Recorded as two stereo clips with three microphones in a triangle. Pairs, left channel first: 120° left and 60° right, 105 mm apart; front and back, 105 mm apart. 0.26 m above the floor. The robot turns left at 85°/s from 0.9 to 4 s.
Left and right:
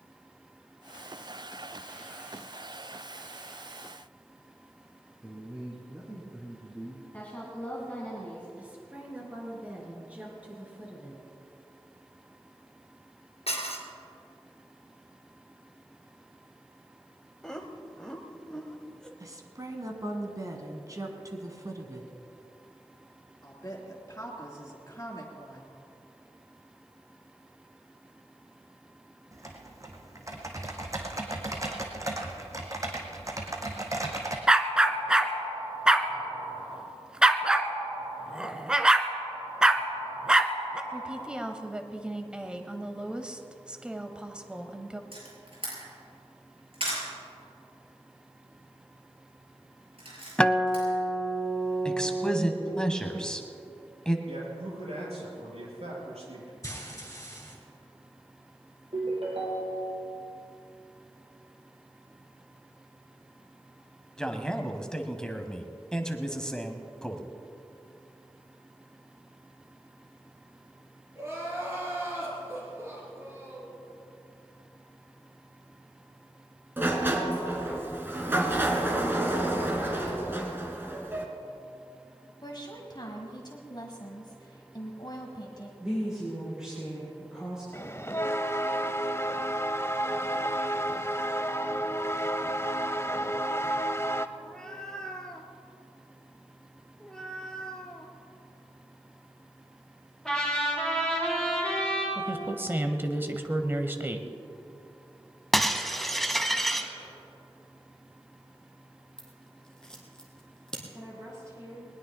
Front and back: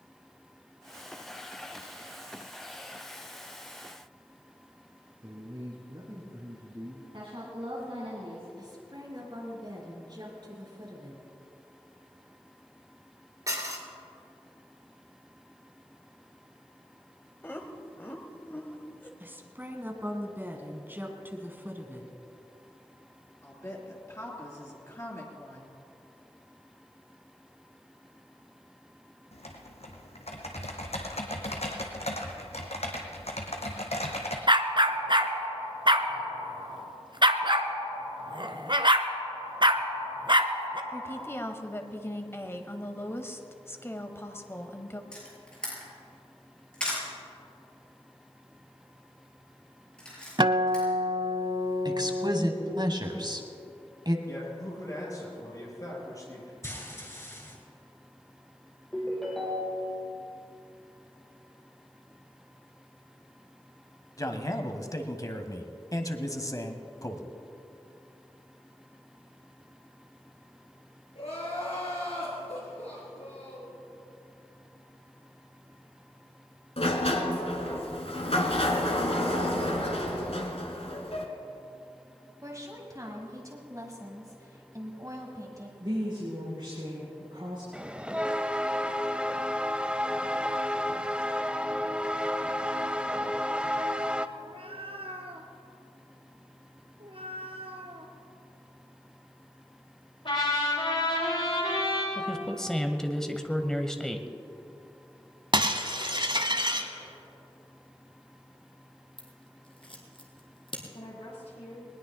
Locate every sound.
5.2 s a man speaking: 140° right, 2.5 m
7.1 s a woman speaking: 170° right, 2.5 m
8.6 s a woman speaking: 135° right, 5 m
13.5 s dishes clattering: 125° left, 2.5 m
17.4 s laughter: 45° left, 1.0 m
19.2 s a woman speaking: 110° right, 2.0 m
23.4 s a woman speaking: 60° left, 3 m
29.3 s typing on a keyboard: 5° right, 1.9 m
34.5 s a dog barking: 145° right, 0.9 m
40.9 s a woman speaking: 5° left, 1.1 m
45.1 s a camera shutter: 80° right, 6.5 m
50.4 s a guitar: 160° right, 0.8 m
51.9 s a woman speaking: 160° right, 1.5 m
54.3 s a man speaking: 55° right, 7 m
56.6 s frying: 60° left, 3.5 m
58.9 s a ringtone: 85° right, 4 m
64.2 s a man speaking: 40° left, 1.3 m
71.2 s crying: straight ahead, 5 m
76.8 s a sliding door: 5° left, 1.9 m
82.4 s a woman speaking: 140° left, 1.7 m
85.8 s a woman speaking: 145° right, 4.5 m
87.7 s a bell: 115° left, 0.6 m
94.4 s a cat meowing: 155° right, 1.5 m
100.2 s a trumpet: 30° left, 6.5 m
102.2 s a man speaking: 75° right, 1.0 m
105.5 s breaking glass: 155° right, 1.0 m
109.2 s scissors: 35° left, 2.5 m
110.9 s a woman speaking: 5° right, 5 m